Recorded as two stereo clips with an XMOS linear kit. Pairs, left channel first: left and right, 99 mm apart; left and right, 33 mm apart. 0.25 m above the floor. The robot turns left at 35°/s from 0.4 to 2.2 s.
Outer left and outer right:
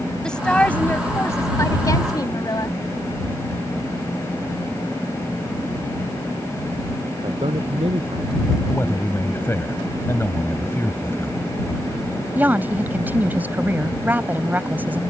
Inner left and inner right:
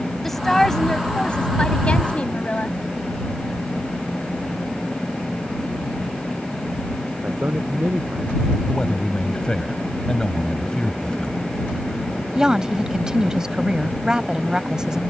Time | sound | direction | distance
0.2 | a woman speaking | 165° left | ?
7.2 | a man speaking | 60° right (ahead or behind) | ?
8.7 | a man speaking | 25° left (ahead or behind) | ?
12.3 | a woman speaking | 20° right (ahead or behind) | ?